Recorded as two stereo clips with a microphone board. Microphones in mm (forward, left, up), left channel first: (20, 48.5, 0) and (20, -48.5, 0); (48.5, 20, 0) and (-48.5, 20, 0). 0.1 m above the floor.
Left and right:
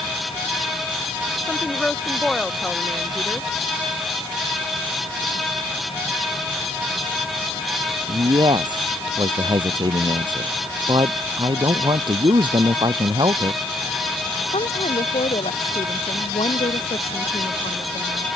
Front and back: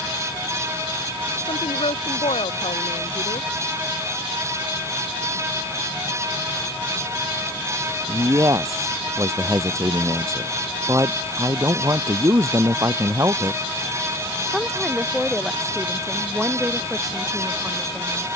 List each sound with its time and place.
1.4 s a woman speaking: 5° left
8.1 s a man speaking: 125° right
14.5 s a woman speaking: 95° left